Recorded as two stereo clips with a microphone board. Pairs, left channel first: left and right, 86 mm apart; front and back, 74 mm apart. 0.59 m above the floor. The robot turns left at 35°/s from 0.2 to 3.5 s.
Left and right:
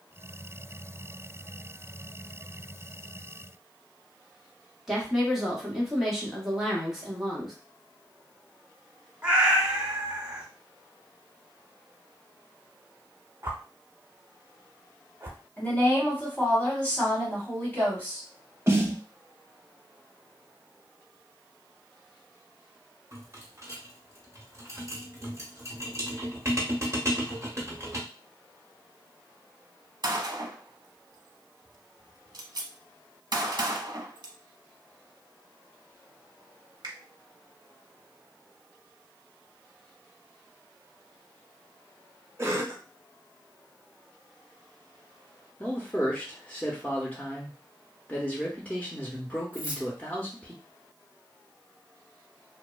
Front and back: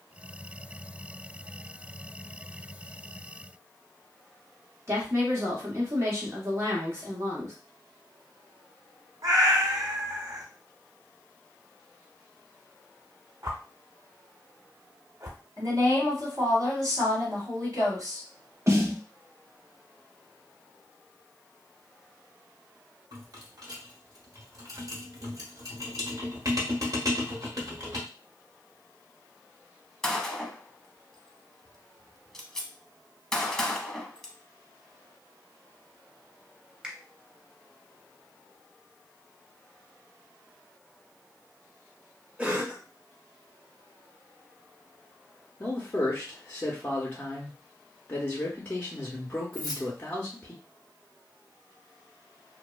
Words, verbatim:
Death may result from inflammation of the larynx and lungs. In the name of the Father, the Son, and the Holy Ghost. Know the first, said Father Time, that his reputation has been broken into a thousand pieces.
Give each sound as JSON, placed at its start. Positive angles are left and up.
{"t": 4.9, "sound": "a woman speaking", "azimuth_deg": -175, "distance_m": 0.9}
{"t": 9.2, "sound": "a cat meowing", "azimuth_deg": -165, "distance_m": 0.8}
{"t": 13.4, "sound": "a whoosh", "azimuth_deg": -145, "distance_m": 0.9}
{"t": 15.6, "sound": "a woman speaking", "azimuth_deg": 155, "distance_m": 1.8}
{"t": 18.7, "sound": "a snare drum", "azimuth_deg": -140, "distance_m": 0.5}
{"t": 23.1, "sound": "a rattle", "azimuth_deg": -145, "distance_m": 0.8}
{"t": 30.0, "sound": "a gunshot", "azimuth_deg": -85, "distance_m": 0.7}
{"t": 36.8, "sound": "a finger snap", "azimuth_deg": -105, "distance_m": 0.6}
{"t": 42.4, "sound": "a cough", "azimuth_deg": -120, "distance_m": 0.7}
{"t": 45.6, "sound": "a man speaking", "azimuth_deg": 35, "distance_m": 0.6}
{"t": 49.5, "sound": "keys jangling", "azimuth_deg": -160, "distance_m": 1.1}